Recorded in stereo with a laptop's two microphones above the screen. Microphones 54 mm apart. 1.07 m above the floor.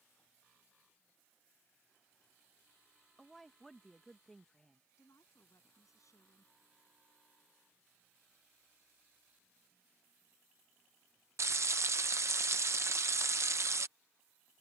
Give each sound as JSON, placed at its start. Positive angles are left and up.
{"t": 3.2, "sound": "a woman speaking", "side_deg": 10}
{"t": 5.0, "sound": "a woman speaking", "side_deg": 80}
{"t": 11.4, "sound": "frying", "side_deg": -60}